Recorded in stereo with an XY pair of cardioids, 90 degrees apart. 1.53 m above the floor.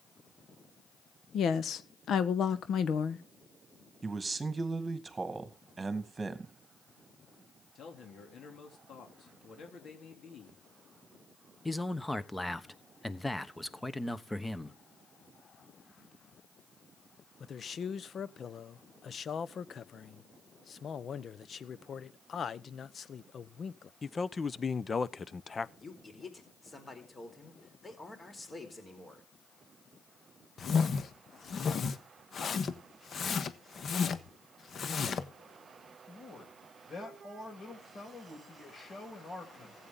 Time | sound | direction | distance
1.3 | a woman speaking | 70° left | 1.1 m
4.0 | a man speaking | 30° right | 1.9 m
7.8 | a man speaking | 65° left | 3 m
11.7 | a man speaking | 10° left | 1.1 m
17.4 | a man speaking | 50° left | 0.8 m
24.0 | a man speaking | 35° left | 0.7 m
25.8 | a man speaking | 30° left | 4.5 m
30.6 | a whoosh | 55° left | 1.2 m
36.1 | a man speaking | 45° left | 5.5 m